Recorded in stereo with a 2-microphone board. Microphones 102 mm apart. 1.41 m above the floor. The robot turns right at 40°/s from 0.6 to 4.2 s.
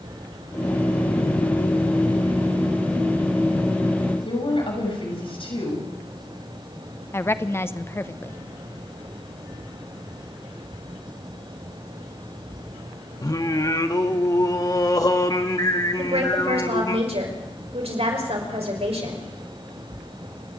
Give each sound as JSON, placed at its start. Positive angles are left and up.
{"t": 4.2, "sound": "a woman speaking", "side_deg": 60, "distance_m": 6.5}
{"t": 7.1, "sound": "a woman speaking", "side_deg": 25, "distance_m": 0.9}
{"t": 13.2, "sound": "singing", "side_deg": 35, "distance_m": 1.3}
{"t": 16.0, "sound": "a woman speaking", "side_deg": -85, "distance_m": 5.5}